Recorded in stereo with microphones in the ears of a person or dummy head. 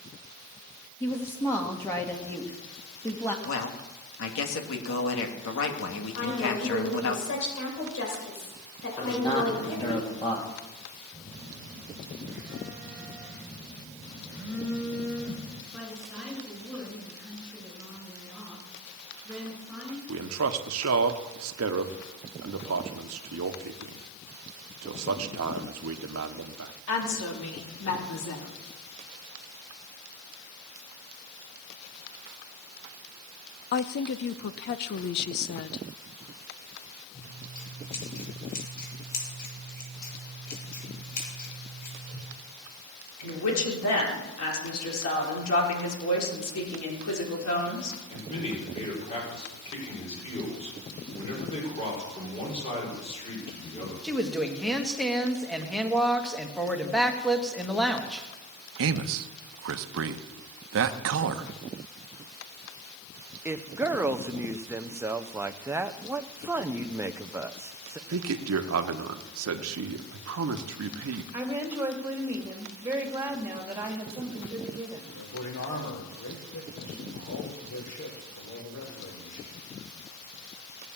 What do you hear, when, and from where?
1.0 s a woman speaking: 10° left (ahead or behind), 2.5 m
3.5 s a man speaking: 75° left (ahead or behind), 2 m
6.2 s a woman speaking: 70° left (ahead or behind), 6.5 m
9.0 s a man speaking: 20° left (ahead or behind), 3 m
11.1 s a phone buzzing: 10° right (ahead or behind), 2.5 m
15.7 s a woman speaking: centre (ahead or behind), 6.5 m
20.1 s a man speaking: 75° right (ahead or behind), 1.1 m
26.9 s a woman speaking: 80° left, 3 m
33.7 s a woman speaking: 50° left (ahead or behind), 0.8 m
37.1 s scissors: 50° left (ahead or behind), 8.5 m
43.2 s a woman speaking: 80° left, 4.5 m
48.1 s a man speaking: 30° left (ahead or behind), 5.5 m
54.0 s a woman speaking: 5° left (ahead or behind), 1.6 m
58.8 s a man speaking: 65° right (ahead or behind), 1.0 m
63.5 s a woman speaking: 10° right (ahead or behind), 0.7 m
68.1 s a man speaking: 80° right, 1.0 m
71.3 s a woman speaking: 15° right (ahead or behind), 2.5 m
75.1 s a man speaking: 90° left, 5.5 m